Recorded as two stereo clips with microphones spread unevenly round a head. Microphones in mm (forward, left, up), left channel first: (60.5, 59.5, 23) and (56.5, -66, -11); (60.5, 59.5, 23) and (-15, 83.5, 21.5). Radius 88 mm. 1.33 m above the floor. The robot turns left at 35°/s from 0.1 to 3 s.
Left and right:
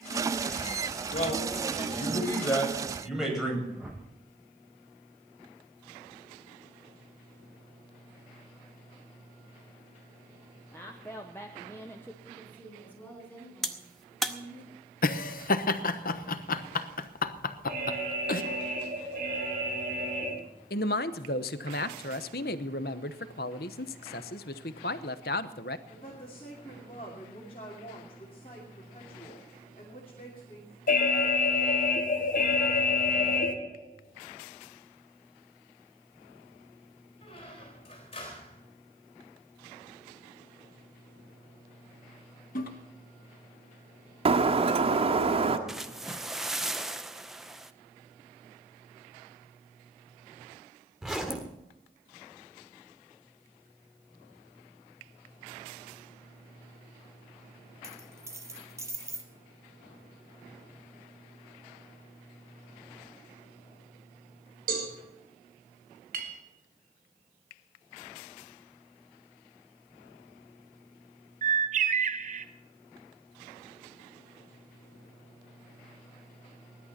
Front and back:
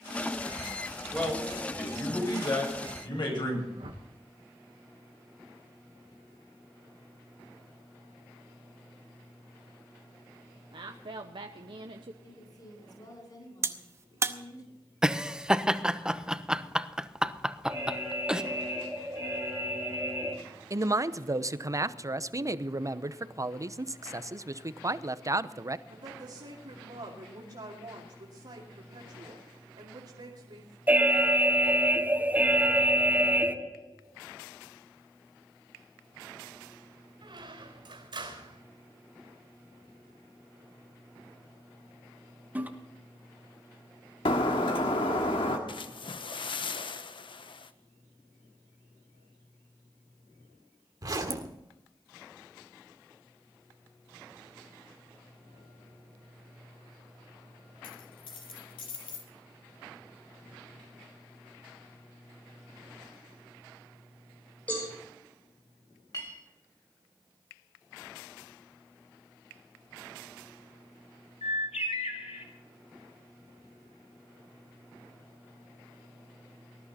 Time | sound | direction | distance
1.1 | a man speaking | 65° left | 9 m
3.7 | a whoosh | 175° right | 1.8 m
10.7 | a woman speaking | 170° left | 0.8 m
12.2 | a woman speaking | 15° left | 10 m
13.6 | a crack | 150° left | 0.7 m
15.0 | laughter | 80° left | 1.2 m
17.7 | an alarm | 115° right | 5 m
20.7 | a man speaking | 110° left | 0.8 m
25.9 | a woman speaking | 150° left | 2.5 m
30.9 | an alarm | 95° left | 1.5 m
37.2 | a squeak | 145° left | 3.5 m
42.5 | a toilet flushing | 95° left | 2 m
44.2 | breaking glass | 45° right | 1.5 m
45.7 | a splash | 5° right | 1.0 m
51.0 | a zipper | 160° left | 1.1 m
57.8 | a dropped coin | 20° right | 4.5 m
64.7 | a cowbell | 100° right | 6 m
66.1 | a clink | 90° right | 1.7 m
71.4 | a bird | 70° right | 1.2 m